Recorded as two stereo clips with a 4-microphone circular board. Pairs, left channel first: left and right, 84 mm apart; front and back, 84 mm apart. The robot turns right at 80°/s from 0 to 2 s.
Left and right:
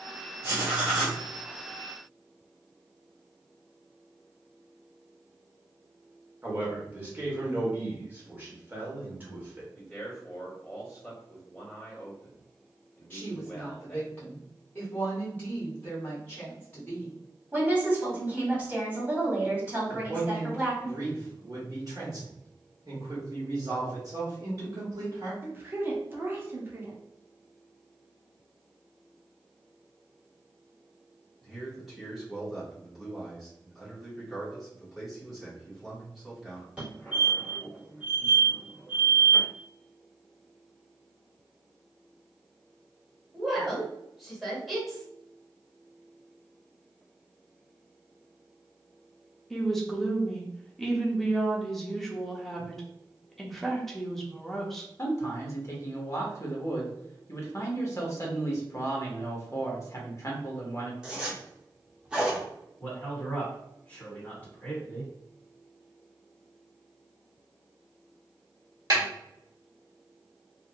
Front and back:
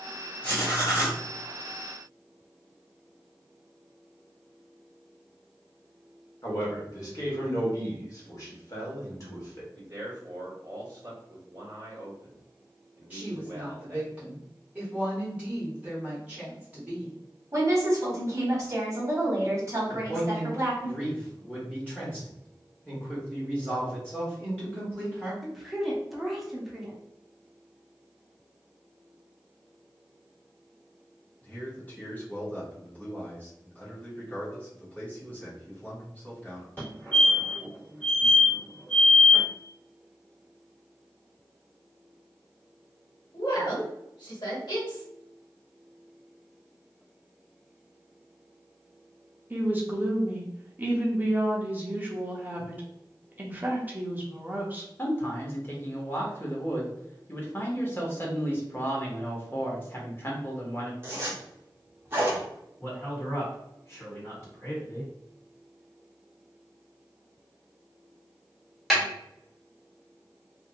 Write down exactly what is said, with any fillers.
However, this gave her no ease, for she fell into a fit. We therefore all slept with one eye open, and we She knew was not well the that victim, if one indeed there might chance to be. When Missus Fulton came upstairs a little later to tell Grace that her Appointed black grief would be transient, and quickly resolve itself into complete harmony. Prudent, thrice imprudent. Here the tears welled up in the blue eyes, and utterly regardless of the place he was in, he flung himself down on it. Well, she said, it's... He was gloomy, even beyond his usual habit. In fact, he was morose. Sometimes, in taking a walk through the wood, you would find yourself suddenly sprawling on all fours, having trampled on one of... What held her up? Surely not depravity.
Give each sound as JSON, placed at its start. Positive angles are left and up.
{"t": 0.4, "sound": "writing", "azimuth_deg": -50, "distance_m": 1.7}
{"t": 6.4, "sound": "a man speaking", "azimuth_deg": -30, "distance_m": 1.3}
{"t": 9.7, "sound": "a man speaking", "azimuth_deg": 160, "distance_m": 1.5}
{"t": 13.1, "sound": "a woman speaking", "azimuth_deg": 130, "distance_m": 1.4}
{"t": 17.5, "sound": "a woman speaking", "azimuth_deg": -155, "distance_m": 1.3}
{"t": 19.9, "sound": "a man speaking", "azimuth_deg": -70, "distance_m": 1.2}
{"t": 25.4, "sound": "a woman speaking", "azimuth_deg": -95, "distance_m": 0.8}
{"t": 31.4, "sound": "a man speaking", "azimuth_deg": -10, "distance_m": 1.3}
{"t": 36.8, "sound": "a fire alarm", "azimuth_deg": -25, "distance_m": 1.8}
{"t": 43.3, "sound": "a woman speaking", "azimuth_deg": 0, "distance_m": 1.5}
{"t": 49.5, "sound": "a woman speaking", "azimuth_deg": 175, "distance_m": 0.7}
{"t": 55.0, "sound": "a man speaking", "azimuth_deg": 50, "distance_m": 0.9}
{"t": 61.0, "sound": "a zipper", "azimuth_deg": -160, "distance_m": 1.0}
{"t": 62.8, "sound": "a man speaking", "azimuth_deg": 30, "distance_m": 1.8}
{"t": 68.9, "sound": "a snare drum", "azimuth_deg": -90, "distance_m": 1.3}